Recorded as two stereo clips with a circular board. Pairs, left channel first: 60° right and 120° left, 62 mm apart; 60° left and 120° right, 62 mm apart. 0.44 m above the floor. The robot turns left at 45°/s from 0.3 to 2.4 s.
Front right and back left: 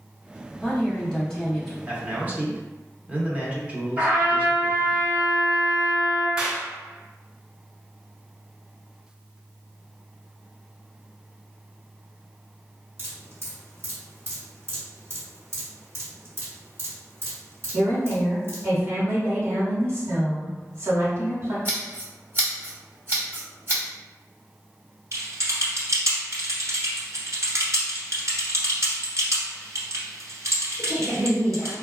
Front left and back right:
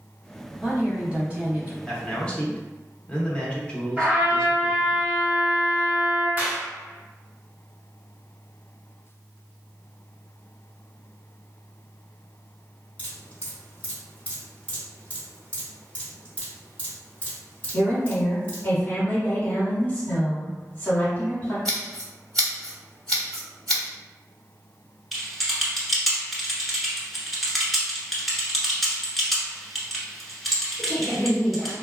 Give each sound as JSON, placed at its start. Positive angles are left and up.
{"t": 0.5, "sound": "a woman speaking", "azimuth_deg": -85, "distance_m": 1.0}
{"t": 1.9, "sound": "a man speaking", "azimuth_deg": 120, "distance_m": 0.8}
{"t": 4.0, "sound": "a trumpet", "azimuth_deg": 175, "distance_m": 1.7}
{"t": 6.4, "sound": "a clap", "azimuth_deg": -170, "distance_m": 1.4}
{"t": 13.0, "sound": "dripping", "azimuth_deg": 115, "distance_m": 1.5}
{"t": 17.7, "sound": "a woman speaking", "azimuth_deg": 95, "distance_m": 1.8}
{"t": 21.6, "sound": "scissors", "azimuth_deg": 135, "distance_m": 1.6}
{"t": 25.1, "sound": "typing on a keyboard", "azimuth_deg": 150, "distance_m": 1.1}
{"t": 30.8, "sound": "a woman speaking", "azimuth_deg": 100, "distance_m": 0.9}